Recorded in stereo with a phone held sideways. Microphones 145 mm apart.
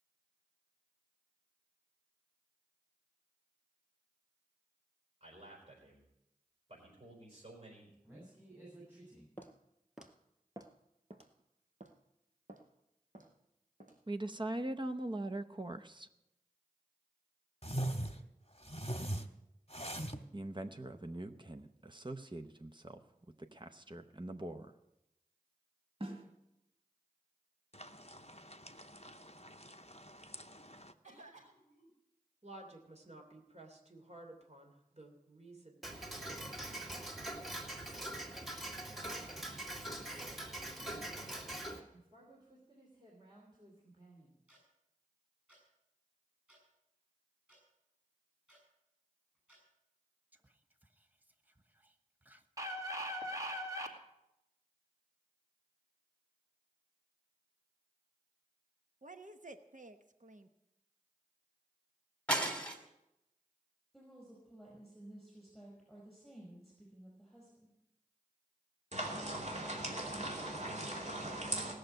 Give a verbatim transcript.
I laughed at him, but he told me so many... Kerensky is retreating. We decided on the latter course. The inventor of a new cannon associated himself with the caster and the borer. Logic must not be pressed too hard upon the reason. Fargo twisted his head round to his companion. What is it? They exclaimed. The rules of politeness in this respect are the same in speaking of the husband.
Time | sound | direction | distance
5.2 | a man speaking | 55° right (ahead or behind) | 4.5 m
8.0 | a man speaking | 15° right (ahead or behind) | 9 m
9.4 | footsteps | 15° left (ahead or behind) | 1.7 m
14.1 | a woman speaking | 35° right (ahead or behind) | 0.8 m
17.6 | a whoosh | 45° left (ahead or behind) | 0.9 m
20.3 | a man speaking | 35° right (ahead or behind) | 0.7 m
26.0 | a snare drum | 45° right (ahead or behind) | 2.5 m
27.7 | frying | 50° left (ahead or behind) | 0.6 m
31.0 | a cough | 60° right (ahead or behind) | 5 m
32.4 | a woman speaking | 50° right (ahead or behind) | 3 m
35.8 | ticking | centre (ahead or behind) | 2 m
41.9 | a man speaking | 30° right (ahead or behind) | 3 m
44.5 | ticking | 10° right (ahead or behind) | 7.5 m
50.3 | whispering | 10° right (ahead or behind) | 1.1 m
52.6 | a scream | 25° right (ahead or behind) | 2.5 m
59.0 | a woman speaking | 65° right (ahead or behind) | 0.8 m
62.3 | breaking glass | 10° left (ahead or behind) | 1.7 m
63.9 | a woman speaking | centre (ahead or behind) | 5 m
68.9 | frying | 55° right (ahead or behind) | 2.5 m